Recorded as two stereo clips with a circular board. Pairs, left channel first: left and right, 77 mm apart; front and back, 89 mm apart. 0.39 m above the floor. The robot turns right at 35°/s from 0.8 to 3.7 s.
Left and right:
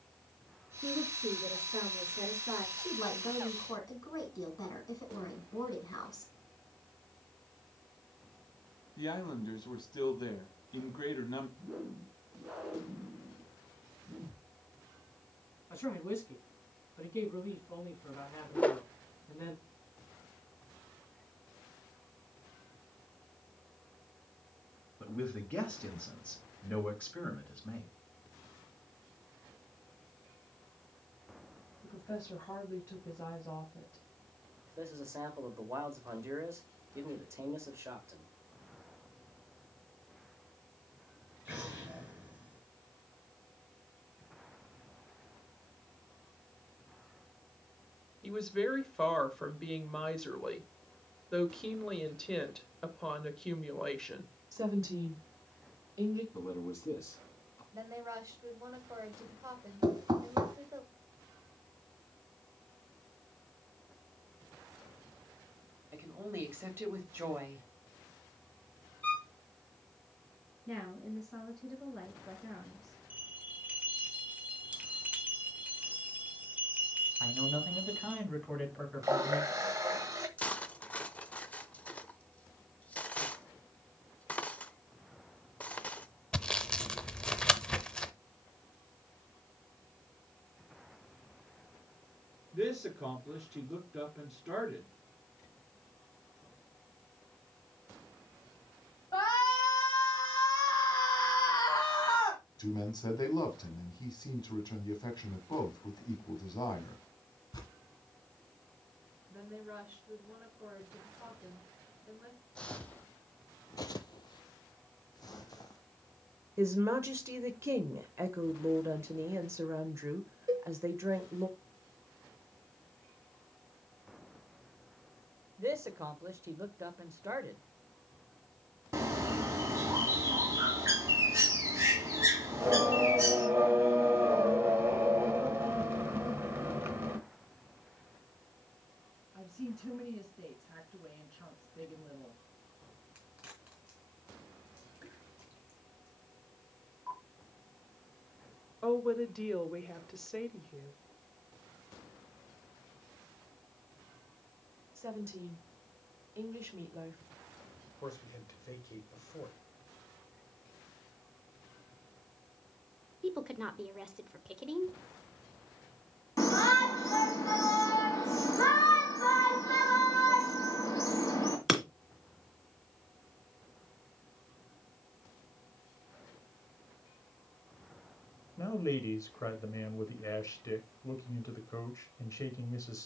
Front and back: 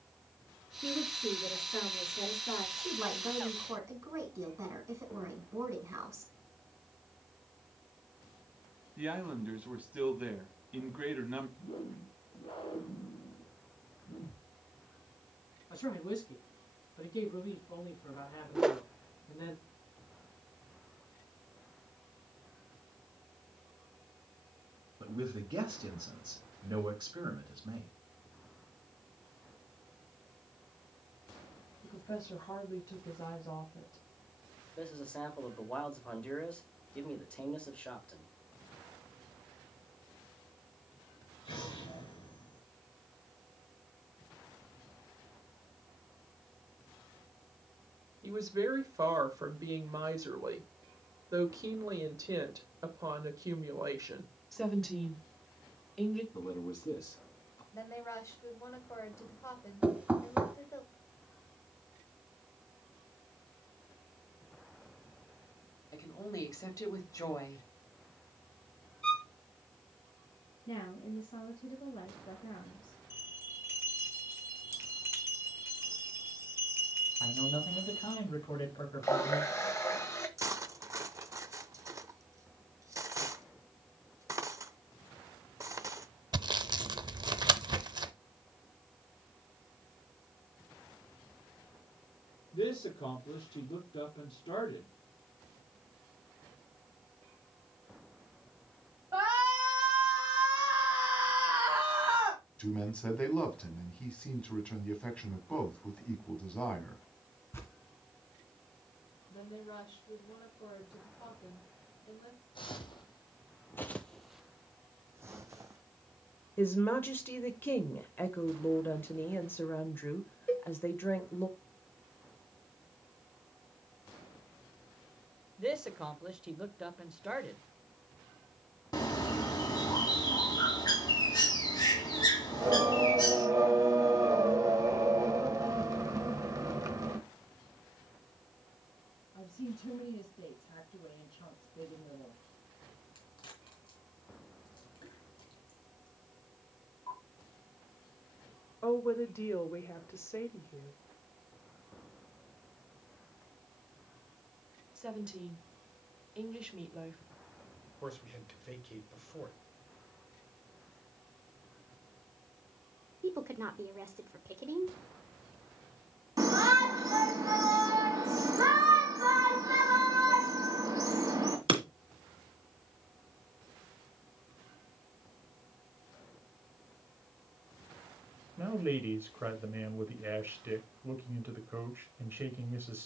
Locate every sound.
0.8 s a woman speaking: 105° right, 4.5 m; by 2.7 s 40° right, 4.5 m
2.8 s a woman speaking: 95° left, 3 m; by 6.3 s 125° left, 3 m
9.0 s a man speaking: 105° left, 2 m
11.6 s a whoosh: 10° right, 1.6 m
15.7 s a man speaking: 35° left, 3 m
18.6 s a whoosh: 110° left, 0.6 m
25.0 s a man speaking: 160° left, 2.5 m
31.8 s a woman speaking: 30° left, 3 m
34.7 s a man speaking: 70° right, 1.7 m
41.5 s an explosion: 15° right, 5 m
48.2 s a woman speaking: 170° left, 1.3 m
54.5 s a woman speaking: 85° right, 1.4 m
56.3 s a man speaking: 40° left, 3 m
57.7 s a woman speaking: 50° right, 2 m
59.8 s knocking: 105° right, 1.3 m
65.9 s a woman speaking: 35° right, 2 m
69.0 s a violin: 65° left, 1.3 m
70.7 s a woman speaking: 10° left, 4.5 m
73.1 s a bell: 145° right, 0.9 m
77.2 s a man speaking: straight ahead, 3.5 m
79.0 s a running tap: 50° right, 1.2 m
80.4 s cutlery clinking: 150° left, 0.6 m
86.3 s sawing: 165° left, 0.6 m
92.5 s a man speaking: 5° right, 4.5 m
99.1 s a shout: 130° left, 2 m
102.6 s a man speaking: 75° left, 2.5 m
107.5 s tearing paper: 60° left, 1.7 m
109.3 s a woman speaking: 20° right, 5 m
112.5 s footsteps: 15° left, 1.1 m; by 115.8 s 130° left, 1.5 m
116.6 s a woman speaking: 55° right, 1.0 m
120.5 s a cowbell: 75° right, 1.3 m
125.6 s a man speaking: 105° right, 1.0 m
128.9 s a bird: 40° right, 1.8 m
132.5 s singing: 140° right, 1.2 m
139.3 s a woman speaking: 10° left, 4.5 m
143.2 s a crack: 15° right, 4 m
148.8 s a woman speaking: 10° left, 0.9 m
154.9 s a woman speaking: 105° right, 1.6 m
158.0 s a man speaking: 90° left, 2 m
163.2 s a woman speaking: 160° right, 0.9 m
166.4 s a shout: 135° left, 3 m
171.7 s breaking glass: 175° right, 2.5 m
178.6 s a man speaking: 120° left, 1.5 m